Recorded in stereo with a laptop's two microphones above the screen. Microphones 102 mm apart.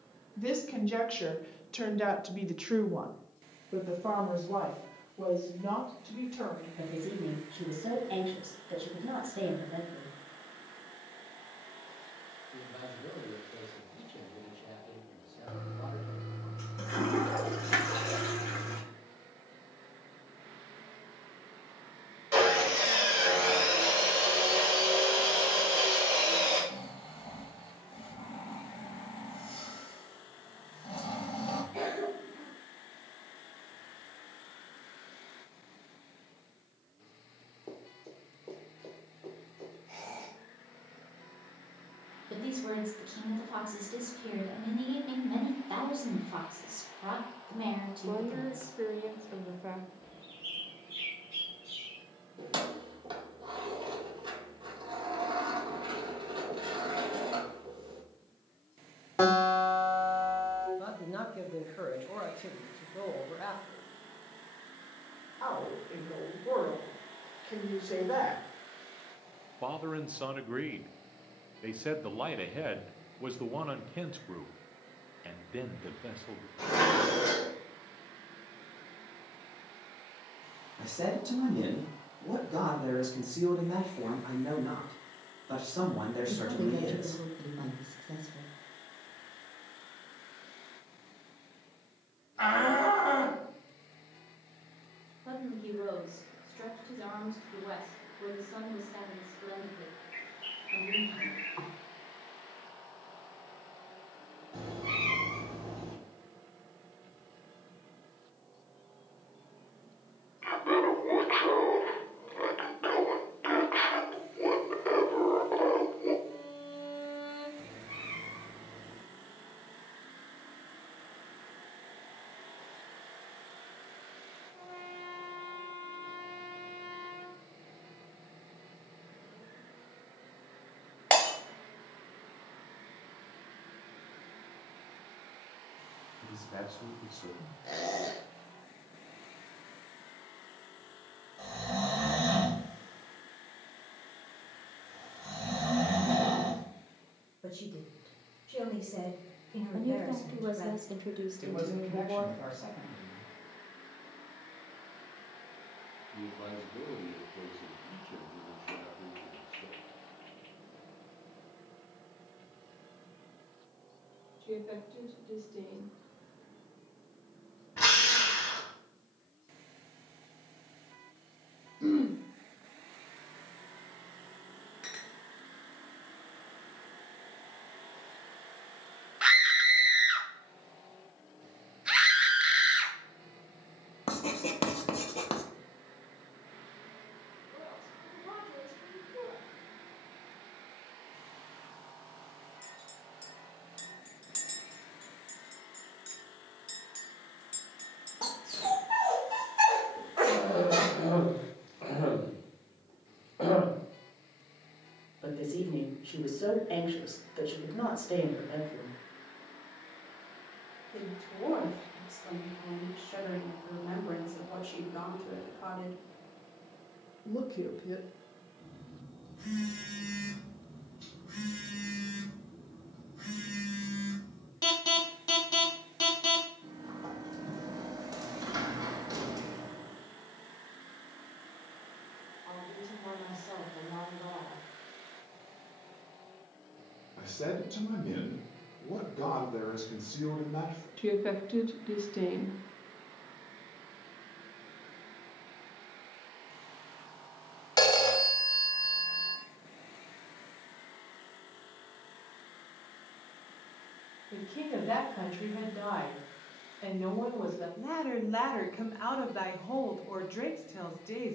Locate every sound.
0.4 s a woman speaking: 10° left (ahead or behind), 1.8 m; by 6.7 s 20° right (ahead or behind), 2.5 m
6.8 s a woman speaking: 65° right (ahead or behind), 1.5 m
12.5 s a man speaking: 60° left (ahead or behind), 2.5 m
15.5 s a toilet flushing: 30° left (ahead or behind), 1.6 m
22.3 s sawing: 20° right (ahead or behind), 2 m
26.7 s snoring: 65° left (ahead or behind), 0.8 m
31.7 s a cough: 20° right (ahead or behind), 2.5 m
37.7 s running footsteps: 20° left (ahead or behind), 1.1 m; by 39.7 s 30° right (ahead or behind), 3 m
39.9 s a squeak: 20° right (ahead or behind), 2.0 m
42.3 s a woman speaking: 55° right (ahead or behind), 1.2 m
48.1 s a woman speaking: 20° right (ahead or behind), 0.8 m
50.0 s a bird: 25° right (ahead or behind), 1.8 m
52.4 s keys jangling: 50° right (ahead or behind), 0.6 m
59.2 s a guitar: 25° left (ahead or behind), 1.4 m
60.8 s a man speaking: 15° left (ahead or behind), 0.7 m
65.4 s a man speaking: 50° left (ahead or behind), 3 m
69.6 s a man speaking: 15° right (ahead or behind), 0.5 m
76.6 s dishes clattering: 40° left (ahead or behind), 1.5 m
80.8 s a man speaking: 40° right (ahead or behind), 1.6 m
86.3 s a woman speaking: 45° right (ahead or behind), 0.7 m
92.4 s a shout: 45° left (ahead or behind), 1.9 m
95.2 s a woman speaking: 15° right (ahead or behind), 1.4 m
100.1 s a bird: 15° left (ahead or behind), 0.7 m
104.5 s a cat meowing: 40° right (ahead or behind), 1.4 m
110.4 s laughter: 15° left (ahead or behind), 0.8 m
116.2 s a violin: 55° left (ahead or behind), 0.7 m
117.6 s a cat meowing: 35° right (ahead or behind), 1.5 m
124.5 s a trumpet: centre (ahead or behind), 1.1 m
131.1 s breaking glass: 15° left (ahead or behind), 1.2 m
136.2 s a man speaking: 35° left (ahead or behind), 1.5 m
137.6 s a squeak: 40° left (ahead or behind), 1.1 m
141.4 s snoring: 25° right (ahead or behind), 2.5 m
147.4 s a woman speaking: 25° left (ahead or behind), 1.0 m
149.7 s a woman speaking: 40° right (ahead or behind), 0.5 m
151.4 s a man speaking: 5° right (ahead or behind), 1.5 m
156.1 s a man speaking: 65° left (ahead or behind), 2.0 m
158.7 s a crack: 50° left (ahead or behind), 2.5 m
164.4 s a woman speaking: 35° right (ahead or behind), 2 m
167.8 s a drill: 25° left (ahead or behind), 2 m
171.8 s throat clearing: 35° right (ahead or behind), 1.1 m
174.8 s a clink: 10° right (ahead or behind), 0.8 m
179.2 s a scream: 10° right (ahead or behind), 0.6 m
184.1 s writing: 85° left, 0.6 m
187.5 s a woman speaking: 15° right (ahead or behind), 1.6 m
192.6 s a clink: 15° left (ahead or behind), 1.9 m
198.2 s a dog barking: 50° right (ahead or behind), 1.2 m
200.3 s a cough: 65° left (ahead or behind), 1.3 m
205.2 s a woman speaking: 55° left (ahead or behind), 2.5 m
210.9 s a woman speaking: 25° left (ahead or behind), 2 m
217.2 s a woman speaking: 40° left (ahead or behind), 0.5 m
218.6 s a phone buzzing: 45° right (ahead or behind), 2.5 m
224.6 s an alarm: 40° left (ahead or behind), 1.4 m
226.6 s a sliding door: 35° right (ahead or behind), 0.5 m
232.4 s a woman speaking: 50° left (ahead or behind), 2 m
237.2 s a man speaking: 65° left (ahead or behind), 1.0 m
241.0 s a woman speaking: 10° left (ahead or behind), 0.7 m
247.8 s a phone ringing: 40° left (ahead or behind), 0.5 m
254.3 s a woman speaking: 25° left (ahead or behind), 1.9 m
257.8 s a woman speaking: 25° left (ahead or behind), 1.1 m